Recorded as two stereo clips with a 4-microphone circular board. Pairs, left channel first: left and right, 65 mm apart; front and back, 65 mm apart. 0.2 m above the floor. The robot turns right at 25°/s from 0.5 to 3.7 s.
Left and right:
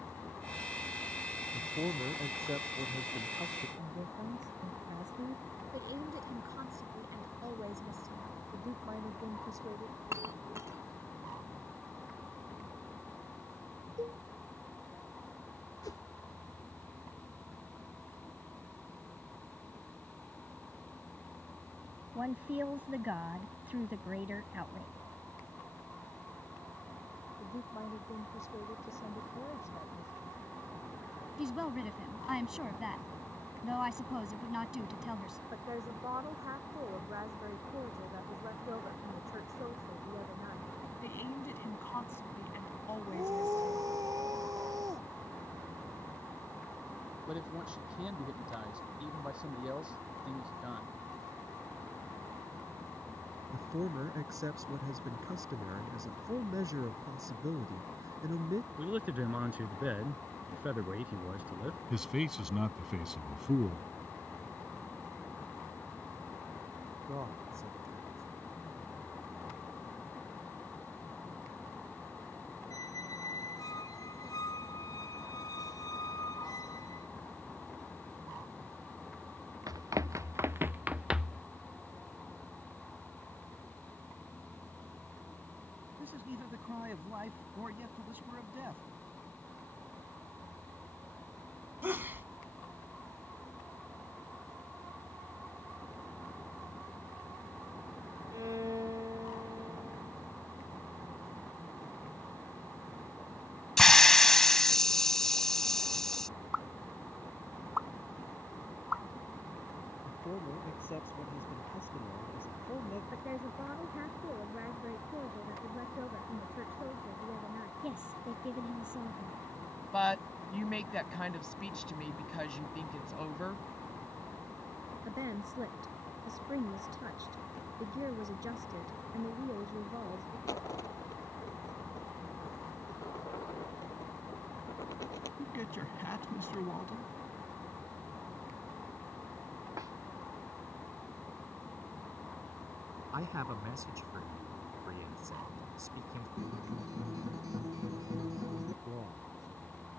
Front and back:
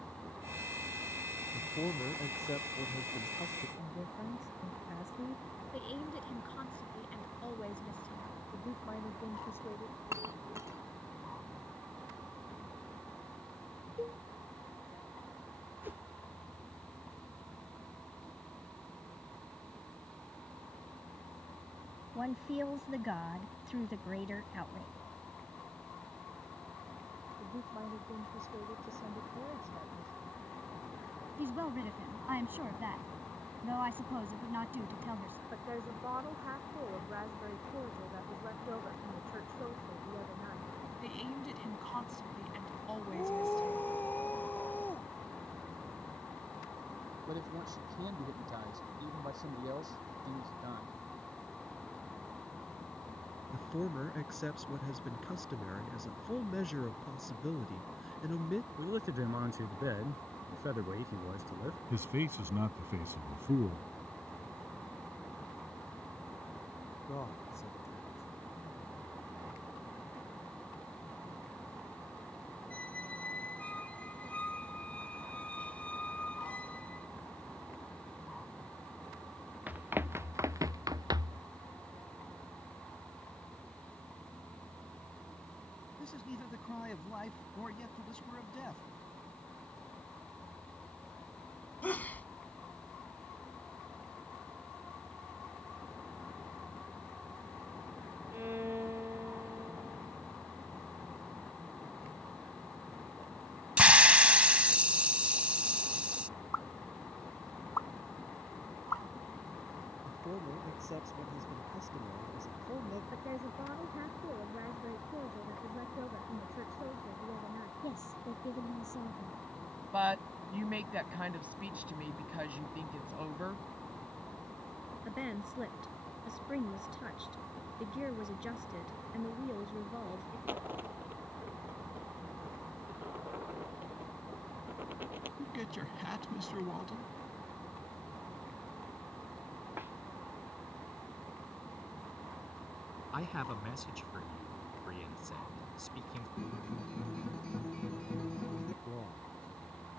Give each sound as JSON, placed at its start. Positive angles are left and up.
{"t": 1.5, "sound": "a man speaking", "azimuth_deg": -60}
{"t": 3.8, "sound": "a woman speaking", "azimuth_deg": -95}
{"t": 5.7, "sound": "a woman speaking", "azimuth_deg": -70}
{"t": 8.5, "sound": "a woman speaking", "azimuth_deg": -55}
{"t": 10.1, "sound": "breaking glass", "azimuth_deg": -135}
{"t": 14.0, "sound": "a cowbell", "azimuth_deg": -110}
{"t": 15.8, "sound": "a whoosh", "azimuth_deg": 120}
{"t": 22.1, "sound": "a woman speaking", "azimuth_deg": -110}
{"t": 27.4, "sound": "a woman speaking", "azimuth_deg": 135}
{"t": 31.4, "sound": "a woman speaking", "azimuth_deg": -165}
{"t": 35.5, "sound": "a woman speaking", "azimuth_deg": -125}
{"t": 41.0, "sound": "a woman speaking", "azimuth_deg": 80}
{"t": 43.1, "sound": "a scream", "azimuth_deg": -60}
{"t": 47.3, "sound": "a man speaking", "azimuth_deg": -165}
{"t": 53.5, "sound": "a man speaking", "azimuth_deg": -85}
{"t": 58.8, "sound": "a man speaking", "azimuth_deg": -155}
{"t": 61.9, "sound": "a man speaking", "azimuth_deg": -165}
{"t": 67.1, "sound": "a man speaking", "azimuth_deg": -45}
{"t": 72.7, "sound": "a squeak", "azimuth_deg": 70}
{"t": 79.7, "sound": "running footsteps", "azimuth_deg": -115}
{"t": 86.0, "sound": "a man speaking", "azimuth_deg": -65}
{"t": 91.8, "sound": "a sneeze", "azimuth_deg": -50}
{"t": 98.3, "sound": "a violin", "azimuth_deg": -125}
{"t": 103.8, "sound": "a hiss", "azimuth_deg": 160}
{"t": 106.5, "sound": "a pop", "azimuth_deg": -10}
{"t": 110.0, "sound": "a man speaking", "azimuth_deg": 145}
{"t": 113.1, "sound": "a woman speaking", "azimuth_deg": -145}
{"t": 117.8, "sound": "a woman speaking", "azimuth_deg": -15}
{"t": 119.9, "sound": "a woman speaking", "azimuth_deg": 150}
{"t": 125.0, "sound": "a woman speaking", "azimuth_deg": -100}
{"t": 130.5, "sound": "a dropped coin", "azimuth_deg": 120}
{"t": 135.4, "sound": "a man speaking", "azimuth_deg": 95}
{"t": 139.8, "sound": "a snare drum", "azimuth_deg": -120}
{"t": 143.1, "sound": "a man speaking", "azimuth_deg": -85}
{"t": 146.4, "sound": "a guitar", "azimuth_deg": -75}
{"t": 148.8, "sound": "a man speaking", "azimuth_deg": -75}